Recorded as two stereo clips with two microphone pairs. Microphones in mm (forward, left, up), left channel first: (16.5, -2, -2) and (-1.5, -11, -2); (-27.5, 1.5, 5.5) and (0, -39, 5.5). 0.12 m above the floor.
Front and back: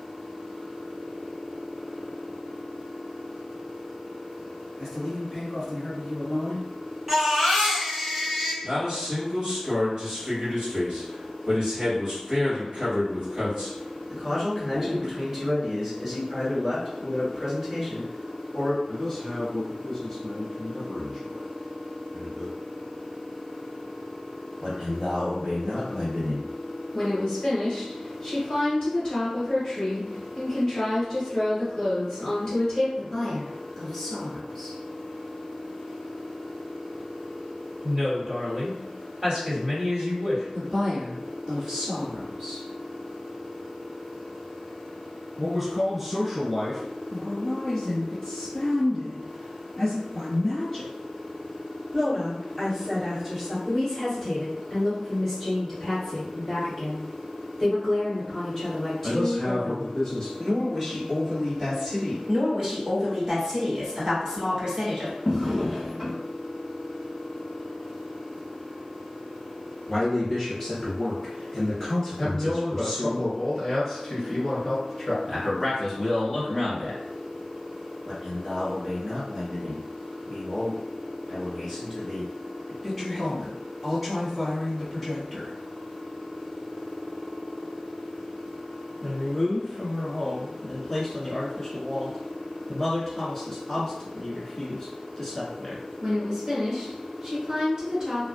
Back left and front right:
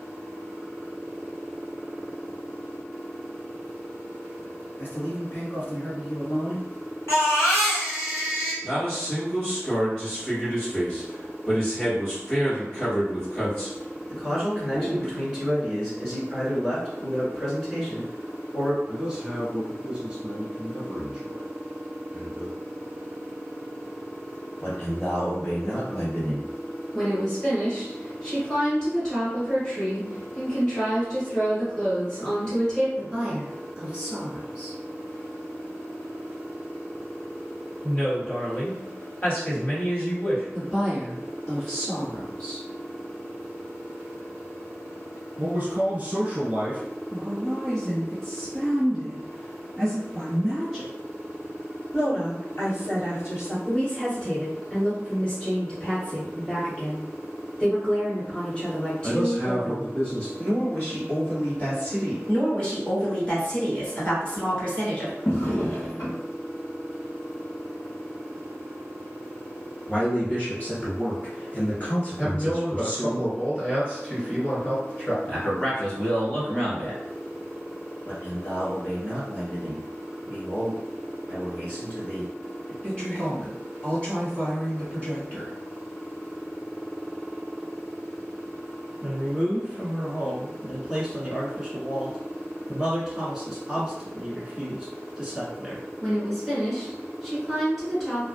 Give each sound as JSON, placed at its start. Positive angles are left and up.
{"t": 4.8, "sound": "a man speaking", "azimuth_deg": 120, "distance_m": 1.4}
{"t": 7.1, "sound": "a baby crying", "azimuth_deg": 130, "distance_m": 2.0}
{"t": 8.6, "sound": "a man speaking", "azimuth_deg": 170, "distance_m": 1.8}
{"t": 14.1, "sound": "a man speaking", "azimuth_deg": -155, "distance_m": 1.7}
{"t": 18.9, "sound": "a man speaking", "azimuth_deg": -15, "distance_m": 1.1}
{"t": 24.6, "sound": "a man speaking", "azimuth_deg": 165, "distance_m": 1.8}
{"t": 26.9, "sound": "a woman speaking", "azimuth_deg": 65, "distance_m": 1.5}
{"t": 33.0, "sound": "a woman speaking", "azimuth_deg": -45, "distance_m": 1.1}
{"t": 37.8, "sound": "a woman speaking", "azimuth_deg": 160, "distance_m": 1.8}
{"t": 40.5, "sound": "a woman speaking", "azimuth_deg": -165, "distance_m": 2.0}
{"t": 45.4, "sound": "a man speaking", "azimuth_deg": -75, "distance_m": 1.4}
{"t": 47.1, "sound": "a woman speaking", "azimuth_deg": 40, "distance_m": 1.8}
{"t": 51.9, "sound": "a woman speaking", "azimuth_deg": 135, "distance_m": 1.8}
{"t": 53.7, "sound": "a woman speaking", "azimuth_deg": 85, "distance_m": 1.4}
{"t": 59.0, "sound": "a man speaking", "azimuth_deg": 85, "distance_m": 1.1}
{"t": 60.4, "sound": "a woman speaking", "azimuth_deg": 130, "distance_m": 1.9}
{"t": 62.3, "sound": "a woman speaking", "azimuth_deg": 175, "distance_m": 1.4}
{"t": 65.2, "sound": "a drawer", "azimuth_deg": 115, "distance_m": 1.3}
{"t": 69.9, "sound": "a man speaking", "azimuth_deg": 95, "distance_m": 1.8}
{"t": 72.2, "sound": "a man speaking", "azimuth_deg": 90, "distance_m": 1.6}
{"t": 75.2, "sound": "a man speaking", "azimuth_deg": 125, "distance_m": 1.2}
{"t": 78.0, "sound": "a man speaking", "azimuth_deg": 160, "distance_m": 1.7}
{"t": 82.8, "sound": "a woman speaking", "azimuth_deg": 125, "distance_m": 1.2}
{"t": 89.0, "sound": "a man speaking", "azimuth_deg": 5, "distance_m": 1.1}
{"t": 96.0, "sound": "a woman speaking", "azimuth_deg": -150, "distance_m": 1.5}